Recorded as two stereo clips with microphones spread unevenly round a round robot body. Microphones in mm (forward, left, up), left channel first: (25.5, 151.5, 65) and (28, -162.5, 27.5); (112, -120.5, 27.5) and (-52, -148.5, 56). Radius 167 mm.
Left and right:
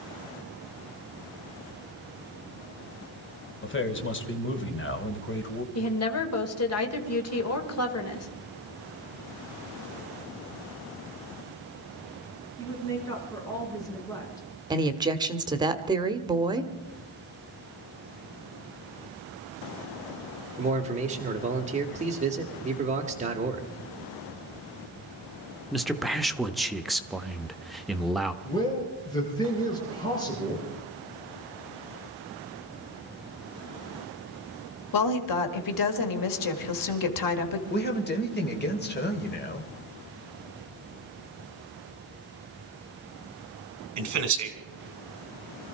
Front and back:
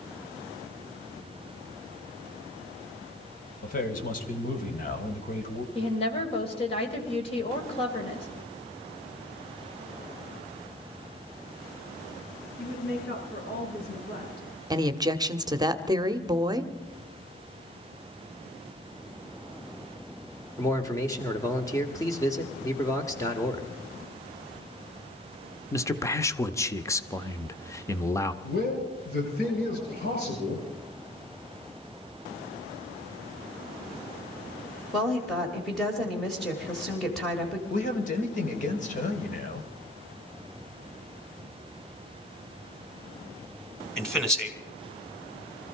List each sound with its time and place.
3.6 s a man speaking: 35° left, 2 m
5.8 s a woman speaking: 55° left, 2 m
12.6 s a woman speaking: 10° left, 6.5 m
14.7 s a woman speaking: 115° right, 1.1 m
20.6 s a man speaking: 40° right, 1.6 m
25.7 s a man speaking: 15° right, 0.9 m
28.4 s a man speaking: 10° left, 8.5 m
34.9 s a woman speaking: 90° left, 1.9 m
37.7 s a man speaking: 30° left, 2.5 m
44.0 s a man speaking: 70° right, 3 m